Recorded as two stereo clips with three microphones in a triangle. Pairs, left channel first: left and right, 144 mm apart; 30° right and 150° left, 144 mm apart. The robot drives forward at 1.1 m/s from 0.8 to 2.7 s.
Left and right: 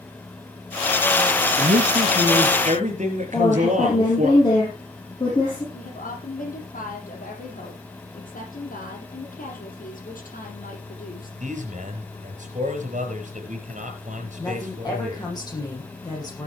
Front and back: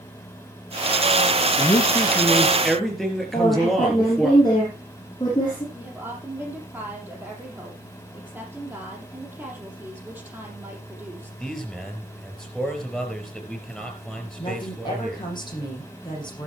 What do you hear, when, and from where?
1.6 s a man speaking: 95° right, 3 m; by 4.3 s 120° right, 3.5 m
3.3 s a woman speaking: 30° left, 6.5 m
5.7 s a woman speaking: 70° left, 6 m
11.4 s a man speaking: 120° right, 4 m
14.4 s a woman speaking: 25° left, 7.5 m